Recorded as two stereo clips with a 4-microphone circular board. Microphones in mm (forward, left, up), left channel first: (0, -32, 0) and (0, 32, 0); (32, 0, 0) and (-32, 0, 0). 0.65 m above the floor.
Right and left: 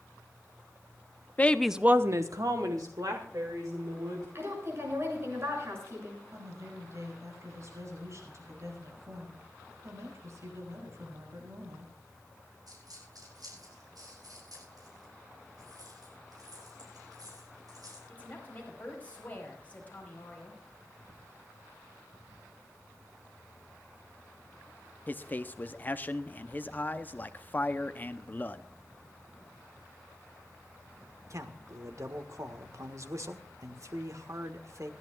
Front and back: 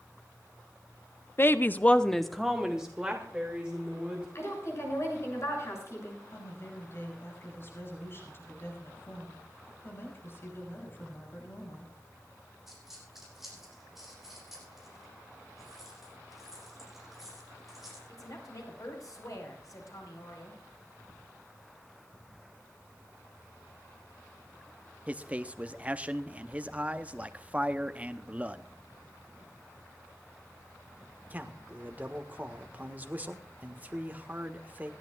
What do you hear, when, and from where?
1.4 s a woman speaking: 35° right, 0.7 m; by 4.2 s 105° left, 3.5 m
4.3 s a woman speaking: 45° left, 7 m
6.3 s a woman speaking: 55° left, 6 m
12.7 s a dropped coin: 95° left, 7 m
18.1 s a woman speaking: 25° right, 5 m
25.1 s a man speaking: 125° right, 0.6 m
31.3 s a man speaking: 120° left, 1.4 m